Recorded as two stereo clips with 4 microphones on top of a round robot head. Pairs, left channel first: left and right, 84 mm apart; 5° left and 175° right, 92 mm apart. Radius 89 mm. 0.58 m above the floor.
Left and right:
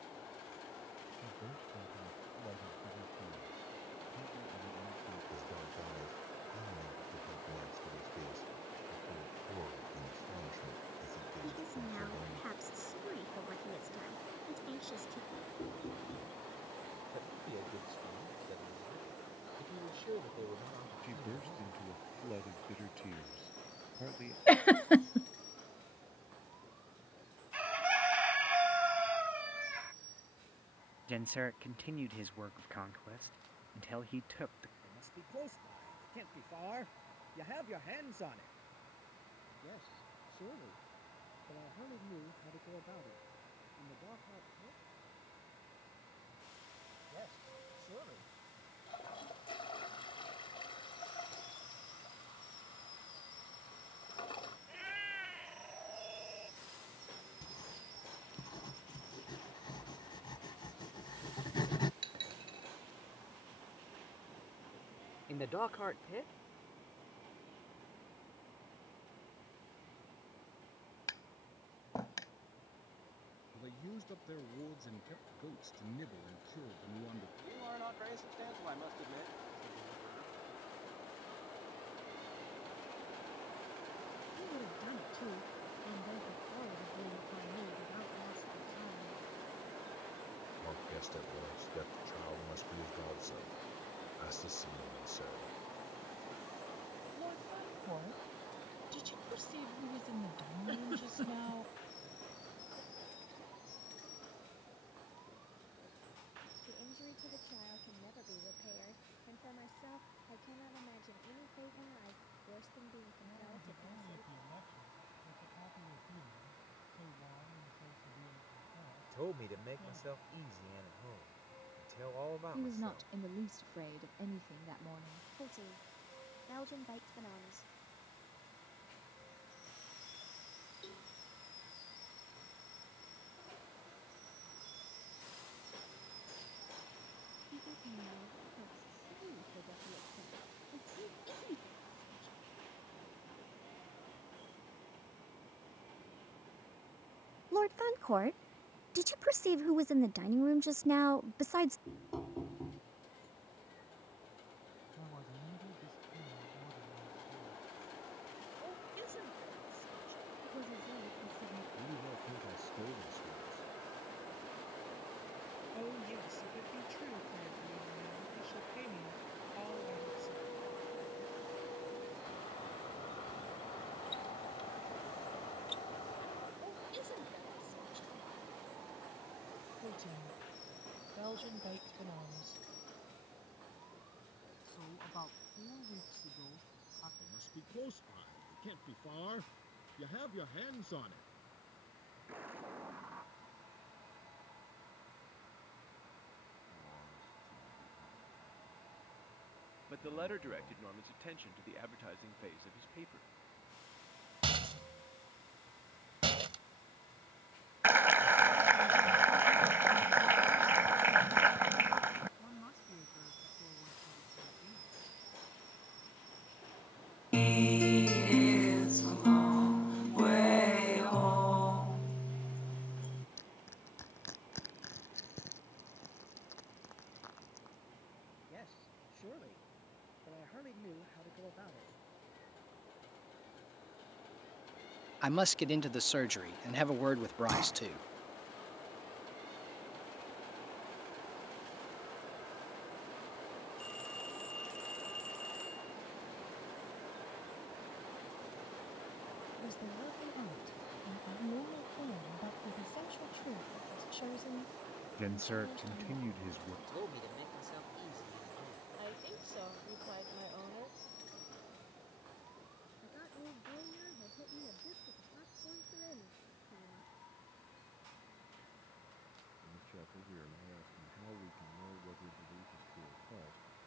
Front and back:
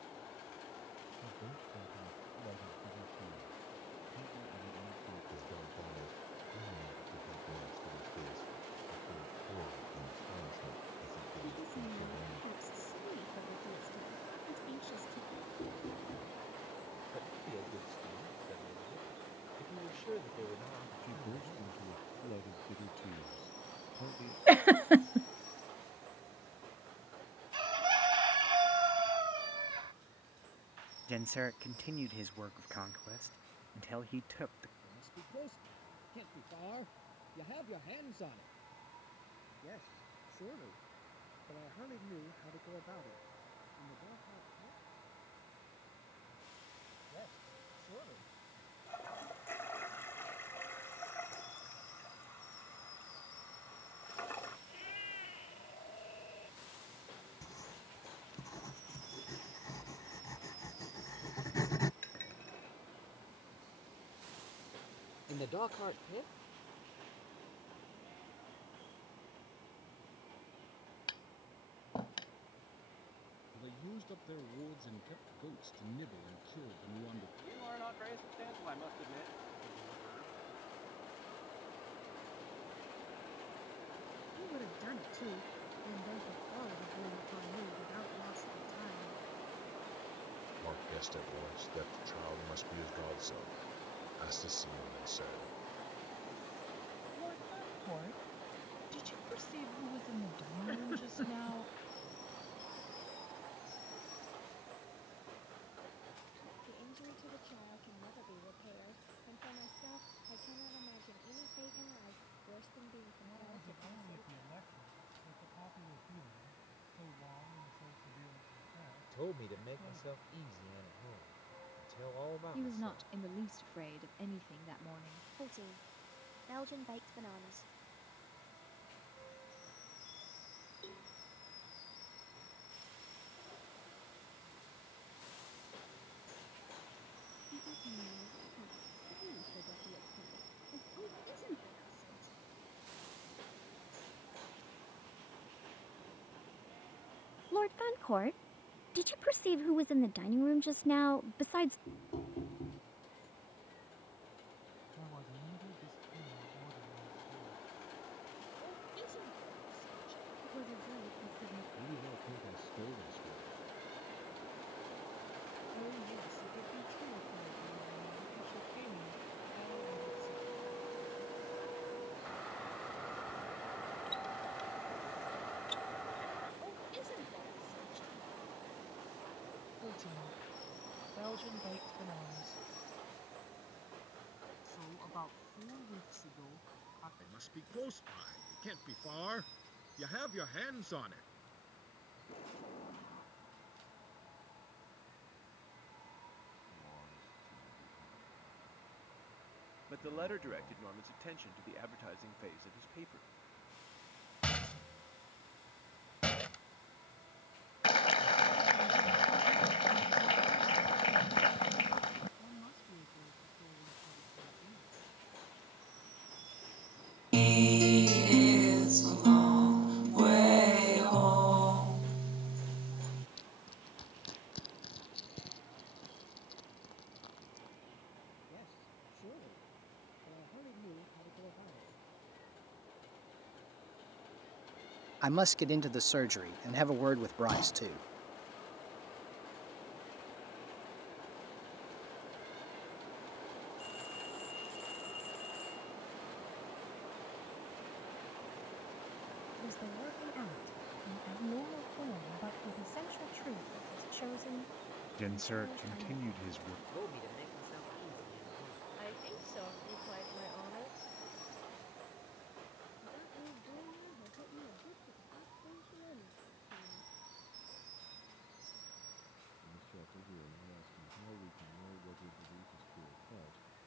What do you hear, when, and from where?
1.2 s a man speaking: 5° left; by 5.2 s 50° left
5.3 s a man speaking: 40° right
11.4 s a woman speaking: 5° right
15.3 s knocking: 40° left
17.1 s a man speaking: 75° right
21.0 s a man speaking: 10° right
24.5 s a giggle: 140° left
27.5 s a bird: 160° right
31.1 s a man speaking: 140° right
34.8 s a man speaking: 30° right
39.6 s a man speaking: 65° left
43.8 s a man speaking: 5° right
47.1 s a man speaking: 45° right
48.9 s a toilet flushing: 70° left
54.7 s a cat meowing: 10° right
57.4 s writing: 60° left
62.0 s dishes clattering: 65° right
65.3 s a man speaking: 20° left
71.1 s tapping: 40° left
73.5 s a man speaking: 45° left
77.4 s a man speaking: 65° right
84.4 s a woman speaking: 60° left
90.6 s a man speaking: 145° left
97.2 s a woman speaking: 75° right
100.7 s a giggle: 70° right
106.7 s a woman speaking: 45° left
113.2 s a man speaking: 70° left
119.1 s a man speaking: 35° right
122.5 s a woman speaking: 75° right
125.4 s a woman speaking: 135° left
130.8 s a cowbell: 80° left
137.5 s a woman speaking: 50° right
141.0 s a woman speaking: 65° left
147.5 s a woman speaking: 55° right
151.9 s knocking: straight ahead
155.0 s a man speaking: 55° left
158.6 s a woman speaking: 30° right
160.4 s a woman speaking: 65° right
161.8 s a man speaking: 45° right
165.7 s a woman speaking: 5° right
169.7 s a flute: 70° left
172.2 s a doorbell: 90° left
176.6 s a woman speaking: 90° right
179.8 s a woman speaking: 85° right
184.7 s a woman speaking: 65° left
187.2 s a man speaking: 100° left
192.3 s an explosion: 25° right
196.7 s a man speaking: 50° left
199.9 s a man speaking: 140° right
204.4 s a rattle: 75° right
207.8 s a clap: 25° right
212.4 s a woman speaking: 25° left
217.3 s a guitar: 165° left
223.4 s crushing: 30° left
228.5 s a man speaking: 5° left
235.2 s a man speaking: straight behind
237.5 s a gunshot: 40° right
243.8 s a phone ringing: 10° left
249.5 s a woman speaking: 75° left
255.2 s a man speaking: 75° right
256.9 s a man speaking: 65° right
259.0 s a woman speaking: 75° right
263.0 s a woman speaking: 35° left
269.6 s a man speaking: 25° right